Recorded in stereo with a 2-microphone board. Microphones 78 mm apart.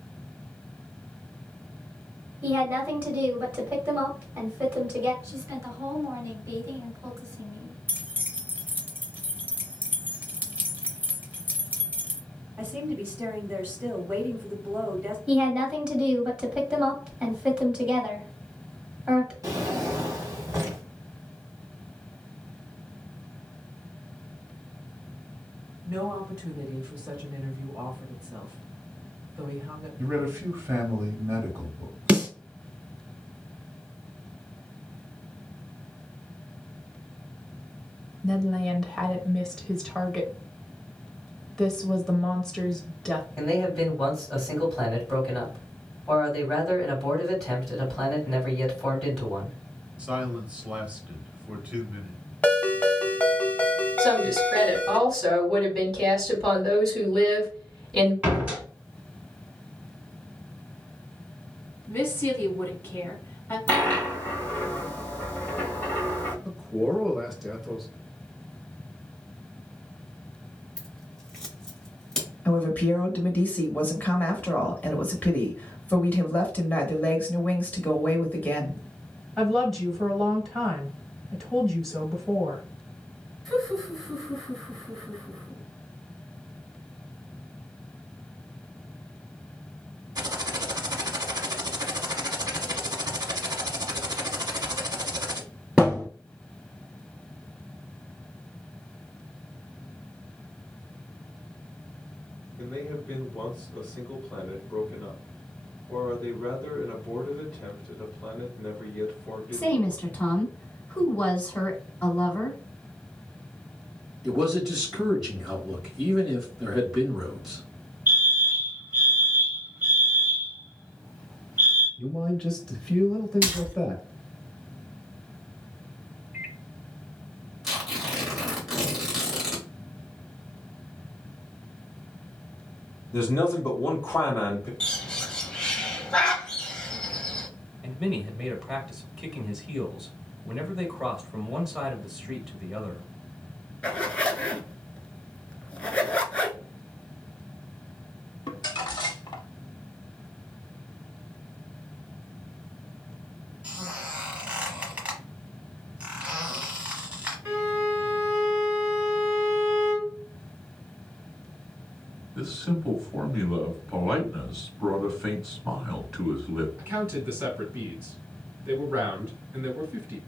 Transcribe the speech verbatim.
He had nothing to do but to pick them up and fit them together. She spent the whole morning bathing and poulticing me. I seem to be staring there still, waiting for the blow. Des he had nothing to do but to pick them up and fit them together. Er. No opportunity for such an interview offered itself, though he hung up. You read a few family medical books. Ned Land hadn't missed his target. This was the monster's death. Can they have been once a single planet broken up? Or are they rather an abortive attempt at a planet never yet formed into one? Silence lasted for two minutes. Some discredit also would have been cast upon those who live in... Miss Celia wouldn't care. And... A quarrel, asked Athos. However, Piero de Medici wasn't come after all, and it was a pity, for we'd have left him neither legs nor wings to go away with again. I've loved you for a long time. I told you so before. Can they have been once a single planet broken up? Or are they rather an abortive attempt at a planet never yet formed? Say, Mister Tom, who was her a lover? It was a discouraging outlook, even if there had been roads. You mind just a few little things like that? There's nothing but one crime man. And Minnie had made a practice of kicking his heels whenever they crossed from one side of the street to the other. This simple formula of politeness brought a faint smile to his lip. I counted the separate beads. They were round, and there were fifty.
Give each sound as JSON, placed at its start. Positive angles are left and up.
{"t": 2.4, "sound": "a woman speaking", "side_deg": -20, "distance_m": 1.1}
{"t": 5.2, "sound": "a woman speaking", "side_deg": -35, "distance_m": 1.3}
{"t": 7.9, "sound": "keys jangling", "side_deg": -25, "distance_m": 0.6}
{"t": 12.6, "sound": "a woman speaking", "side_deg": -25, "distance_m": 1.2}
{"t": 15.3, "sound": "a woman speaking", "side_deg": -10, "distance_m": 1.3}
{"t": 19.4, "sound": "a drawer", "side_deg": -40, "distance_m": 1.1}
{"t": 25.8, "sound": "a woman speaking", "side_deg": -15, "distance_m": 1.4}
{"t": 30.0, "sound": "a man speaking", "side_deg": -35, "distance_m": 1.3}
{"t": 32.1, "sound": "a snare drum", "side_deg": -20, "distance_m": 1.3}
{"t": 38.2, "sound": "a woman speaking", "side_deg": 5, "distance_m": 0.9}
{"t": 43.4, "sound": "a man speaking", "side_deg": 5, "distance_m": 2.0}
{"t": 50.0, "sound": "a man speaking", "side_deg": -15, "distance_m": 0.9}
{"t": 52.4, "sound": "a ringtone", "side_deg": 20, "distance_m": 0.5}
{"t": 54.0, "sound": "a woman speaking", "side_deg": 5, "distance_m": 2.0}
{"t": 58.2, "sound": "a door slam", "side_deg": -20, "distance_m": 1.7}
{"t": 61.9, "sound": "a woman speaking", "side_deg": 30, "distance_m": 1.4}
{"t": 63.7, "sound": "a dropped coin", "side_deg": 20, "distance_m": 1.6}
{"t": 66.5, "sound": "a man speaking", "side_deg": -5, "distance_m": 0.9}
{"t": 70.8, "sound": "scissors", "side_deg": 5, "distance_m": 1.3}
{"t": 72.5, "sound": "a woman speaking", "side_deg": 20, "distance_m": 0.9}
{"t": 79.4, "sound": "a woman speaking", "side_deg": 0, "distance_m": 1.4}
{"t": 83.5, "sound": "laughter", "side_deg": 0, "distance_m": 1.6}
{"t": 90.2, "sound": "typing on a keyboard", "side_deg": -55, "distance_m": 0.8}
{"t": 95.8, "sound": "a thud", "side_deg": -10, "distance_m": 1.8}
{"t": 102.6, "sound": "a man speaking", "side_deg": 10, "distance_m": 1.5}
{"t": 109.5, "sound": "a woman speaking", "side_deg": 20, "distance_m": 1.0}
{"t": 114.2, "sound": "a man speaking", "side_deg": -5, "distance_m": 1.7}
{"t": 118.1, "sound": "a fire alarm", "side_deg": -25, "distance_m": 2.0}
{"t": 122.0, "sound": "a man speaking", "side_deg": 10, "distance_m": 1.0}
{"t": 123.4, "sound": "a splash", "side_deg": -20, "distance_m": 1.0}
{"t": 126.3, "sound": "a microwave", "side_deg": -20, "distance_m": 0.7}
{"t": 127.6, "sound": "tearing paper", "side_deg": -5, "distance_m": 1.6}
{"t": 133.1, "sound": "a man speaking", "side_deg": 25, "distance_m": 1.2}
{"t": 134.8, "sound": "a bird", "side_deg": 10, "distance_m": 0.6}
{"t": 137.8, "sound": "a man speaking", "side_deg": -5, "distance_m": 0.9}
{"t": 143.8, "sound": "a zipper", "side_deg": 15, "distance_m": 0.6}
{"t": 148.5, "sound": "crumpling", "side_deg": 70, "distance_m": 0.6}
{"t": 153.6, "sound": "a squeak", "side_deg": -15, "distance_m": 1.1}
{"t": 157.4, "sound": "a violin", "side_deg": -25, "distance_m": 2.0}
{"t": 162.3, "sound": "a man speaking", "side_deg": 0, "distance_m": 1.7}
{"t": 166.8, "sound": "a man speaking", "side_deg": -25, "distance_m": 1.5}